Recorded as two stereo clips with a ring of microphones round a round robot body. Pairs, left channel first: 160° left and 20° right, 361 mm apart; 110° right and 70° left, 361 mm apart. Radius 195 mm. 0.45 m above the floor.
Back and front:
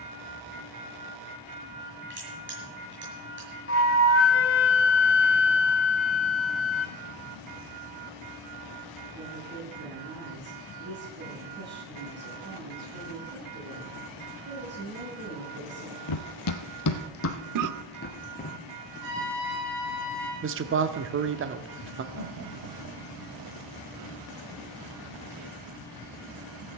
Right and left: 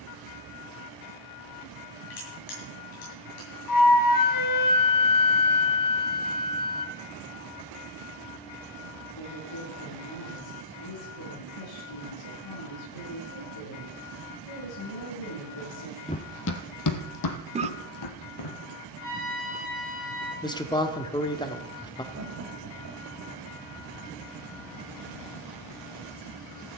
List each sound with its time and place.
2.1 s crushing: 85° right, 7.5 m
3.7 s a flute: 145° right, 1.4 m
9.1 s a woman speaking: 85° right, 7 m
16.1 s running footsteps: 175° left, 0.8 m; by 18.6 s 135° right, 2 m
17.6 s a cough: 5° right, 1.1 m
19.0 s a trumpet: 55° right, 7 m
20.4 s a man speaking: 45° right, 0.9 m
22.1 s laughter: 25° left, 2 m